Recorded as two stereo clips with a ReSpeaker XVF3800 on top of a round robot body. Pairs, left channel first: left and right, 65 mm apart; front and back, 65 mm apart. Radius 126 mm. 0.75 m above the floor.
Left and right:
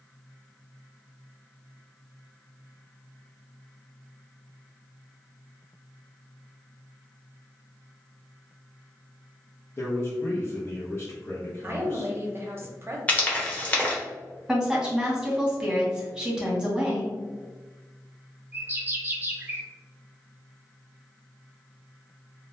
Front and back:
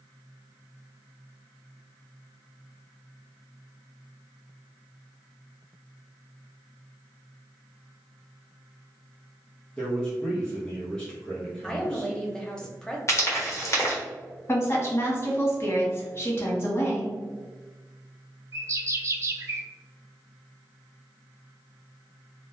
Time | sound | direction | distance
9.8 | a man speaking | 70° left | 0.8 m
11.6 | a woman speaking | 75° right | 0.9 m
13.1 | frying | 30° left | 1.2 m
14.5 | a woman speaking | 15° right | 1.2 m
18.5 | a bird | 145° right | 0.5 m